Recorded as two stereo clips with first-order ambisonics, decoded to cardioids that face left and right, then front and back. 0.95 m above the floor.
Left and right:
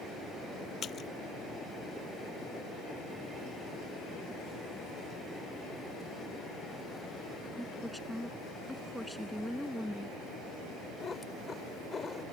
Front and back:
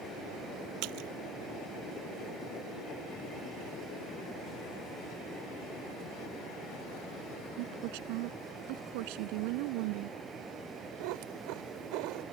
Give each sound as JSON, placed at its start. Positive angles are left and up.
{"t": 0.8, "sound": "a splash", "azimuth_deg": 155}
{"t": 7.6, "sound": "a woman speaking", "azimuth_deg": 180}
{"t": 11.0, "sound": "a cat meowing", "azimuth_deg": 165}